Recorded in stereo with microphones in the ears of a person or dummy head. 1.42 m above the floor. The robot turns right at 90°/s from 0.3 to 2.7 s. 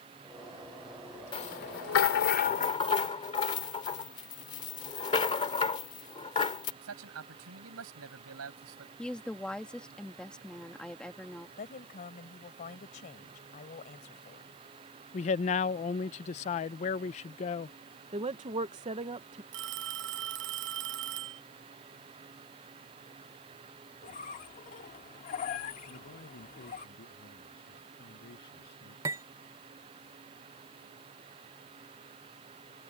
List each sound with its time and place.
1.3 s a rattle: 25° left; by 6.7 s 150° left
6.8 s a man speaking: 80° right
9.0 s a woman speaking: 5° left (ahead or behind)
11.6 s a woman speaking: 40° left (ahead or behind)
15.1 s a man speaking: 35° left (ahead or behind)
18.1 s a woman speaking: 25° right (ahead or behind)
19.5 s a phone ringing: 70° right (ahead or behind)
24.0 s a squeak: 45° left (ahead or behind)
25.9 s a man speaking: 55° left (ahead or behind)
29.1 s cutlery clinking: 20° right (ahead or behind)